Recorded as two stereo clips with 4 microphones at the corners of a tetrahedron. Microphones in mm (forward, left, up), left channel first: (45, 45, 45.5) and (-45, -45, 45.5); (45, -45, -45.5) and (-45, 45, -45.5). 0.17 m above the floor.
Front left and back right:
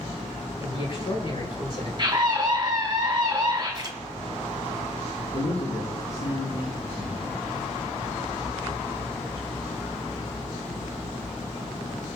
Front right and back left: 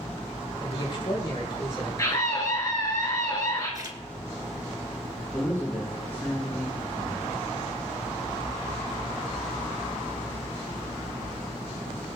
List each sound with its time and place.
0.6 s a man speaking: straight ahead, 4 m
2.0 s a scream: 100° right, 2 m
3.8 s a splash: straight behind, 1.9 m
5.3 s a man speaking: 25° left, 4 m